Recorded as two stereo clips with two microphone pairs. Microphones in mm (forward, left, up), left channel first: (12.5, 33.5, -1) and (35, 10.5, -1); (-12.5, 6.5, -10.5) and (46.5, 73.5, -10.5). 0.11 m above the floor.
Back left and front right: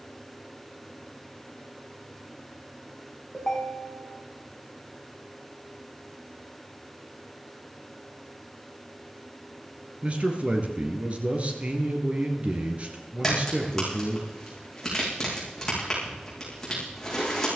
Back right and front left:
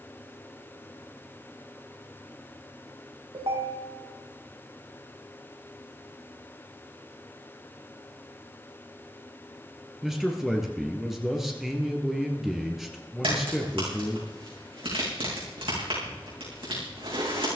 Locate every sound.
3.3 s a ringtone: 55° left, 5.5 m
10.0 s a man speaking: 35° right, 2 m
13.2 s a crack: 55° left, 7 m